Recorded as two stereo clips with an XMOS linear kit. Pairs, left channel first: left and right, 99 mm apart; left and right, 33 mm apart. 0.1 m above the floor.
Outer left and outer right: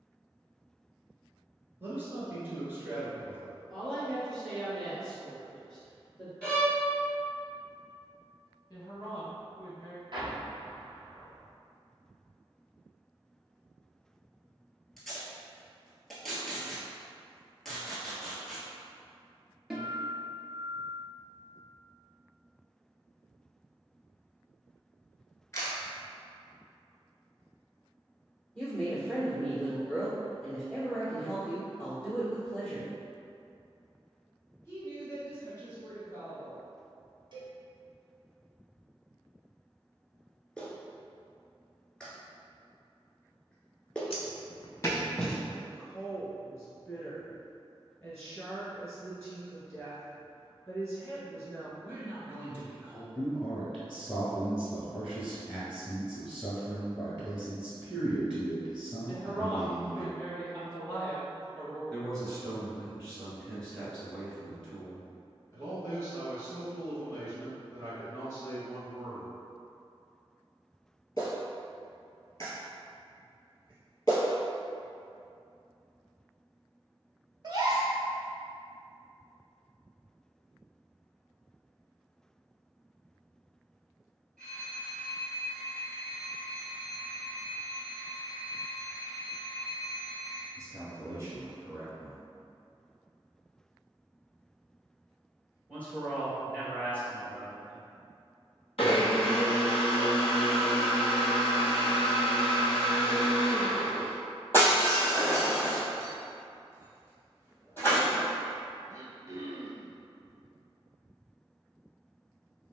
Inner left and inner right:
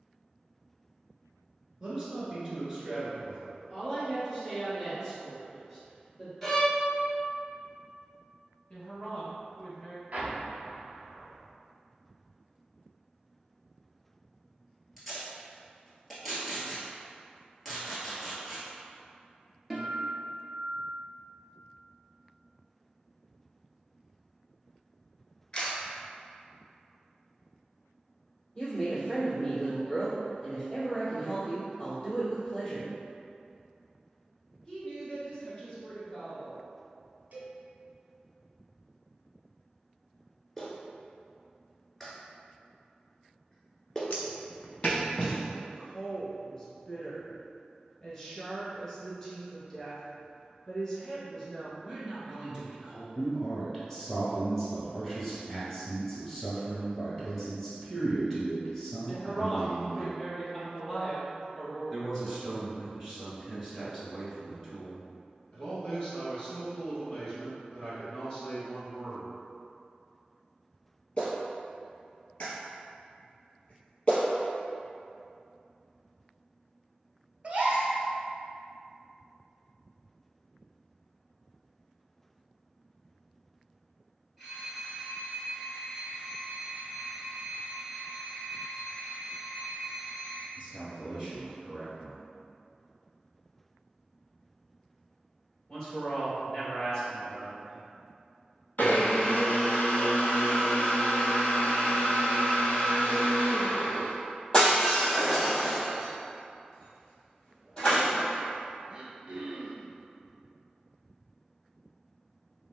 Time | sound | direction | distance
1.8 | a man speaking | 20° right (ahead or behind) | 1.1 m
3.7 | a woman speaking | 5° left (ahead or behind) | 1.8 m
6.4 | a violin | 10° left (ahead or behind) | 1.0 m
8.7 | a woman speaking | 35° left (ahead or behind) | 1.5 m
10.1 | an explosion | 55° right (ahead or behind) | 0.9 m
15.0 | tape being pulled | 5° left (ahead or behind) | 1.1 m
19.7 | a guitar | 5° right (ahead or behind) | 1.2 m
25.5 | a camera shutter | 35° left (ahead or behind) | 0.7 m
28.6 | a woman speaking | 10° left (ahead or behind) | 2.0 m
34.6 | a woman speaking | 25° left (ahead or behind) | 1.2 m
37.3 | a cowbell | 50° right (ahead or behind) | 1.5 m
40.6 | a clap | 10° left (ahead or behind) | 0.9 m
44.1 | footsteps | 75° left (ahead or behind) | 0.6 m
45.6 | a woman speaking | 10° left (ahead or behind) | 1.4 m
51.8 | a man speaking | 15° right (ahead or behind) | 1.4 m
53.1 | a man speaking | centre (ahead or behind) | 1.4 m
59.1 | a woman speaking | 20° left (ahead or behind) | 1.6 m
61.9 | a man speaking | 5° left (ahead or behind) | 1.5 m
65.5 | a man speaking | 25° left (ahead or behind) | 1.6 m
71.2 | a clap | 35° left (ahead or behind) | 1.8 m
77.4 | a gasp | 40° right (ahead or behind) | 0.8 m
84.4 | a phone ringing | 5° left (ahead or behind) | 1.7 m
90.6 | a man speaking | 30° right (ahead or behind) | 1.2 m
95.7 | a man speaking | 15° left (ahead or behind) | 1.6 m
98.8 | a blender | 70° left (ahead or behind) | 0.6 m
104.5 | breaking glass | 20° left (ahead or behind) | 1.7 m
108.9 | throat clearing | 35° right (ahead or behind) | 0.6 m